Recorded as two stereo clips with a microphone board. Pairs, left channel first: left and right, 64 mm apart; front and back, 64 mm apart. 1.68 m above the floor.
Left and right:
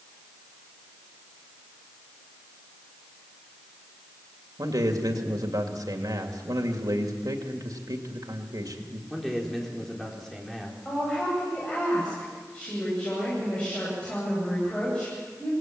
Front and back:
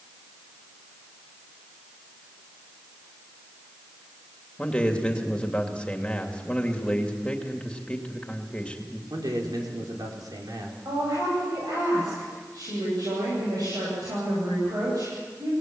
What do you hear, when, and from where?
4.6 s a man speaking: 75° right, 2.5 m
9.1 s a man speaking: 175° left, 4 m
10.8 s a woman speaking: 165° left, 9.5 m